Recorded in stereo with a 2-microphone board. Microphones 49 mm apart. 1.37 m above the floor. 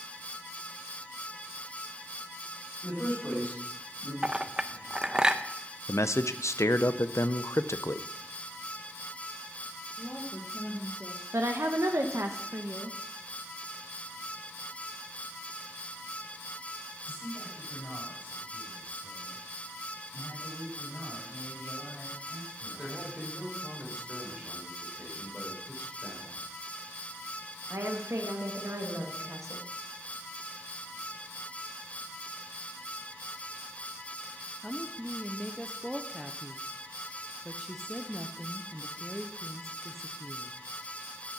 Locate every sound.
2.8 s a man speaking: 35° left (ahead or behind), 7 m
4.2 s a clink: 20° right (ahead or behind), 0.5 m
5.9 s a man speaking: 80° left, 0.5 m
10.0 s a woman speaking: 30° left (ahead or behind), 1.7 m
11.3 s a woman speaking: 75° right (ahead or behind), 0.9 m
17.0 s a man speaking: 40° left (ahead or behind), 8 m
22.8 s a man speaking: 20° right (ahead or behind), 4.5 m
27.7 s a woman speaking: 85° right, 1.9 m
34.6 s a woman speaking: centre (ahead or behind), 0.7 m